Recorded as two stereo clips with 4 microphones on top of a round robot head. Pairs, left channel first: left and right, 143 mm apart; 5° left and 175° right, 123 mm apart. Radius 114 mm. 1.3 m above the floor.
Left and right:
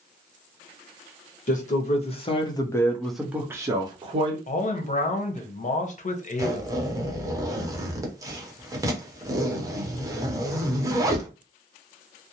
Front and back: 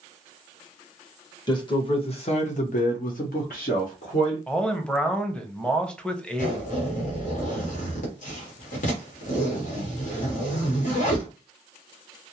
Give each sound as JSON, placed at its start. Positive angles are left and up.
{"t": 1.5, "sound": "a man speaking", "azimuth_deg": 60, "distance_m": 1.1}
{"t": 4.5, "sound": "a man speaking", "azimuth_deg": 85, "distance_m": 0.8}
{"t": 6.4, "sound": "a zipper", "azimuth_deg": -20, "distance_m": 0.9}